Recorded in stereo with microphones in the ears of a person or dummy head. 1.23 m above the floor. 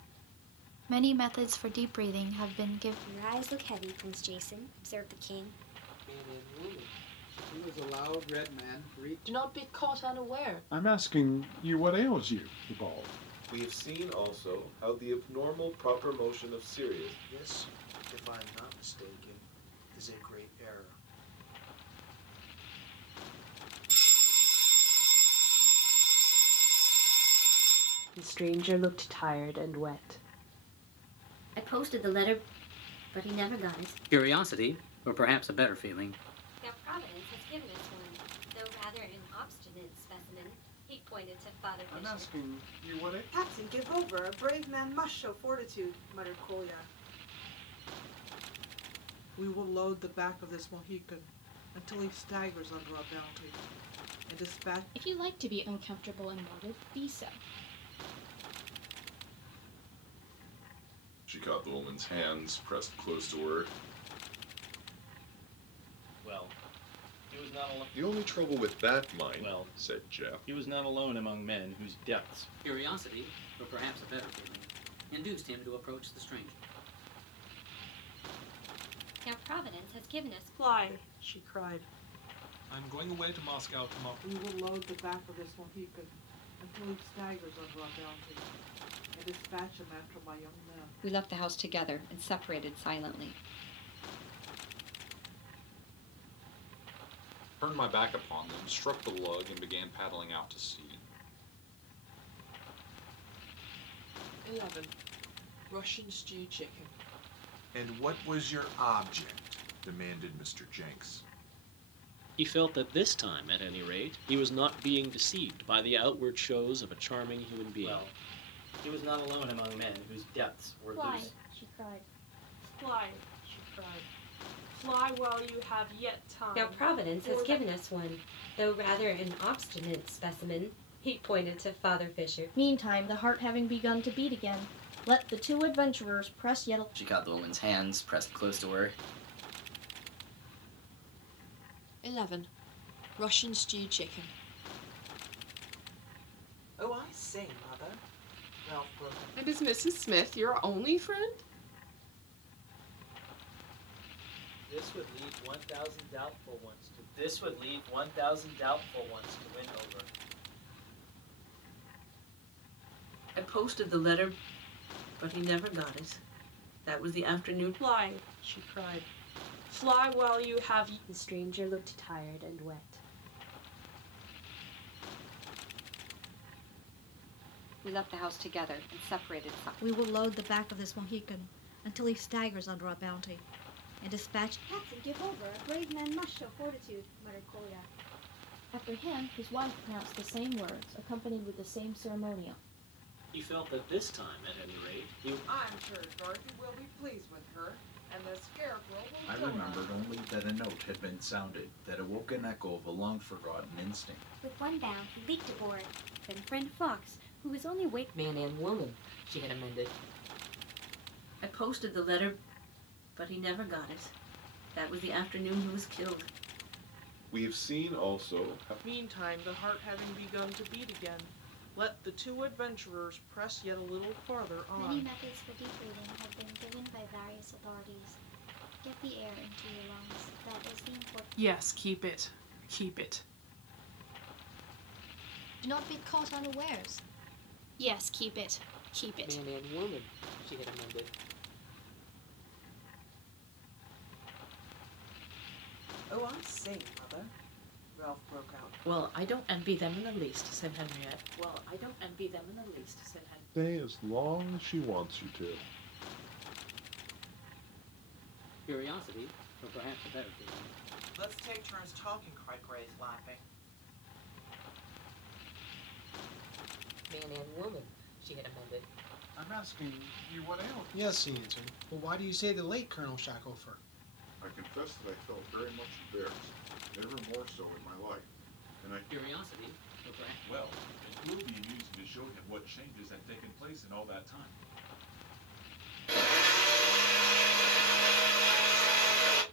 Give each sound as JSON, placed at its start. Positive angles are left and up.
{"t": 0.9, "sound": "a woman speaking", "side_deg": -80, "distance_m": 0.7}
{"t": 3.1, "sound": "a woman speaking", "side_deg": -50, "distance_m": 0.6}
{"t": 6.0, "sound": "a man speaking", "side_deg": -30, "distance_m": 2.5}
{"t": 7.5, "sound": "a man speaking", "side_deg": 30, "distance_m": 0.9}
{"t": 9.2, "sound": "a woman speaking", "side_deg": 0, "distance_m": 1.3}
{"t": 10.7, "sound": "a man speaking", "side_deg": 25, "distance_m": 0.5}
{"t": 13.5, "sound": "a man speaking", "side_deg": -70, "distance_m": 2.5}
{"t": 17.2, "sound": "a man speaking", "side_deg": -65, "distance_m": 2.5}
{"t": 23.9, "sound": "a fire alarm", "side_deg": -25, "distance_m": 2.5}
{"t": 28.2, "sound": "a woman speaking", "side_deg": -5, "distance_m": 0.6}
{"t": 31.6, "sound": "a woman speaking", "side_deg": -50, "distance_m": 1.4}
{"t": 34.1, "sound": "a man speaking", "side_deg": 60, "distance_m": 0.6}
{"t": 36.6, "sound": "a woman speaking", "side_deg": -35, "distance_m": 3.5}
{"t": 41.9, "sound": "a man speaking", "side_deg": -50, "distance_m": 2.0}
{"t": 43.3, "sound": "a woman speaking", "side_deg": -65, "distance_m": 2.0}
{"t": 49.4, "sound": "a woman speaking", "side_deg": 65, "distance_m": 1.0}
{"t": 55.0, "sound": "a woman speaking", "side_deg": -25, "distance_m": 0.7}
{"t": 61.3, "sound": "a man speaking", "side_deg": -60, "distance_m": 2.0}
{"t": 66.2, "sound": "a man speaking", "side_deg": -25, "distance_m": 3.0}
{"t": 67.9, "sound": "a man speaking", "side_deg": -45, "distance_m": 1.1}
{"t": 69.4, "sound": "a man speaking", "side_deg": -35, "distance_m": 0.8}
{"t": 72.6, "sound": "a man speaking", "side_deg": -65, "distance_m": 2.0}
{"t": 79.2, "sound": "a woman speaking", "side_deg": -30, "distance_m": 1.7}
{"t": 80.6, "sound": "a woman speaking", "side_deg": 90, "distance_m": 0.8}
{"t": 82.7, "sound": "a man speaking", "side_deg": 20, "distance_m": 1.4}
{"t": 84.2, "sound": "a woman speaking", "side_deg": -10, "distance_m": 1.3}
{"t": 91.0, "sound": "a woman speaking", "side_deg": 35, "distance_m": 0.8}
{"t": 97.6, "sound": "a man speaking", "side_deg": 35, "distance_m": 1.2}
{"t": 104.4, "sound": "a woman speaking", "side_deg": -45, "distance_m": 1.9}
{"t": 107.7, "sound": "a man speaking", "side_deg": -60, "distance_m": 0.8}
{"t": 112.4, "sound": "a man speaking", "side_deg": -50, "distance_m": 0.6}
{"t": 117.8, "sound": "a man speaking", "side_deg": -60, "distance_m": 3.0}
{"t": 121.0, "sound": "a woman speaking", "side_deg": -20, "distance_m": 0.7}
{"t": 122.8, "sound": "a woman speaking", "side_deg": -40, "distance_m": 2.5}
{"t": 126.5, "sound": "a woman speaking", "side_deg": 30, "distance_m": 1.0}
{"t": 132.6, "sound": "a woman speaking", "side_deg": 25, "distance_m": 0.6}
{"t": 136.9, "sound": "a man speaking", "side_deg": -85, "distance_m": 1.4}
{"t": 142.0, "sound": "a woman speaking", "side_deg": 30, "distance_m": 0.7}
{"t": 146.8, "sound": "a woman speaking", "side_deg": -25, "distance_m": 2.5}
{"t": 149.4, "sound": "a woman speaking", "side_deg": -15, "distance_m": 0.8}
{"t": 154.7, "sound": "a man speaking", "side_deg": -5, "distance_m": 1.4}
{"t": 157.2, "sound": "a man speaking", "side_deg": -50, "distance_m": 3.5}
{"t": 163.4, "sound": "a woman speaking", "side_deg": -85, "distance_m": 1.6}
{"t": 167.8, "sound": "a woman speaking", "side_deg": -60, "distance_m": 0.8}
{"t": 171.1, "sound": "a woman speaking", "side_deg": -15, "distance_m": 0.6}
{"t": 177.8, "sound": "a woman speaking", "side_deg": -5, "distance_m": 1.1}
{"t": 179.8, "sound": "a woman speaking", "side_deg": 55, "distance_m": 0.8}
{"t": 184.7, "sound": "a woman speaking", "side_deg": -30, "distance_m": 0.6}
{"t": 188.7, "sound": "a woman speaking", "side_deg": -20, "distance_m": 0.6}
{"t": 193.3, "sound": "a man speaking", "side_deg": -65, "distance_m": 2.0}
{"t": 195.5, "sound": "a woman speaking", "side_deg": -55, "distance_m": 2.5}
{"t": 199.2, "sound": "a man speaking", "side_deg": -50, "distance_m": 2.5}
{"t": 204.4, "sound": "a woman speaking", "side_deg": -65, "distance_m": 1.7}
{"t": 206.3, "sound": "a woman speaking", "side_deg": 10, "distance_m": 1.0}
{"t": 208.1, "sound": "a man speaking", "side_deg": -15, "distance_m": 2.5}
{"t": 211.4, "sound": "a woman speaking", "side_deg": -55, "distance_m": 2.5}
{"t": 217.3, "sound": "a man speaking", "side_deg": -40, "distance_m": 2.0}
{"t": 218.8, "sound": "a woman speaking", "side_deg": -55, "distance_m": 0.8}
{"t": 224.8, "sound": "a woman speaking", "side_deg": -50, "distance_m": 1.2}
{"t": 231.4, "sound": "a woman speaking", "side_deg": -60, "distance_m": 0.7}
{"t": 235.6, "sound": "a woman speaking", "side_deg": 40, "distance_m": 0.7}
{"t": 237.8, "sound": "a woman speaking", "side_deg": -35, "distance_m": 0.7}
{"t": 239.2, "sound": "a man speaking", "side_deg": 25, "distance_m": 0.8}
{"t": 246.1, "sound": "a woman speaking", "side_deg": -45, "distance_m": 3.0}
{"t": 248.8, "sound": "a woman speaking", "side_deg": -60, "distance_m": 0.9}
{"t": 251.4, "sound": "a woman speaking", "side_deg": -65, "distance_m": 2.0}
{"t": 253.6, "sound": "a man speaking", "side_deg": -25, "distance_m": 0.5}
{"t": 258.7, "sound": "a man speaking", "side_deg": 20, "distance_m": 0.7}
{"t": 261.2, "sound": "a woman speaking", "side_deg": -55, "distance_m": 3.5}
{"t": 267.1, "sound": "a man speaking", "side_deg": -20, "distance_m": 1.8}
{"t": 269.4, "sound": "a man speaking", "side_deg": -15, "distance_m": 2.0}
{"t": 270.9, "sound": "a man speaking", "side_deg": 25, "distance_m": 1.3}
{"t": 274.4, "sound": "a man speaking", "side_deg": -50, "distance_m": 3.0}
{"t": 279.1, "sound": "a man speaking", "side_deg": -45, "distance_m": 2.5}
{"t": 280.4, "sound": "a man speaking", "side_deg": -65, "distance_m": 2.5}
{"t": 286.1, "sound": "a blender", "side_deg": -45, "distance_m": 2.5}